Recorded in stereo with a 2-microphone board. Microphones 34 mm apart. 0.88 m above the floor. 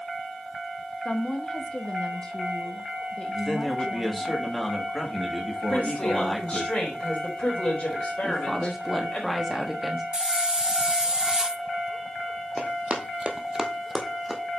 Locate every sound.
1.1 s a woman speaking: 25° left (ahead or behind), 1.0 m
3.3 s a man speaking: 5° right (ahead or behind), 1.8 m
5.7 s a woman speaking: 40° left (ahead or behind), 3 m
8.2 s a woman speaking: 15° right (ahead or behind), 1.1 m
10.1 s a hiss: 25° right (ahead or behind), 0.6 m
12.6 s running footsteps: 40° right (ahead or behind), 1.5 m; by 14.4 s 5° left (ahead or behind), 1.6 m